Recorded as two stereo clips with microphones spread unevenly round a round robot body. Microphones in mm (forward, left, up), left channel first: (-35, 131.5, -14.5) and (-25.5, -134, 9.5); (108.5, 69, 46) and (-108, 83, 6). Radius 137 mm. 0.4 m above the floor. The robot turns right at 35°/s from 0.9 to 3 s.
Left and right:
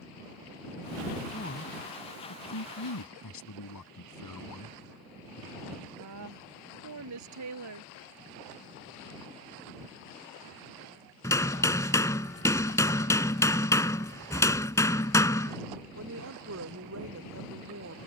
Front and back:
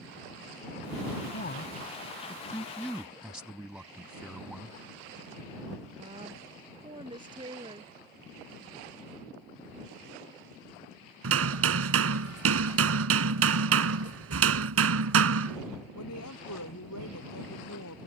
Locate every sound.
1.3 s a man speaking: 35° left; by 4.8 s 90° left
6.0 s a woman speaking: 110° right
11.2 s hammering: 170° left
15.9 s a woman speaking: 40° right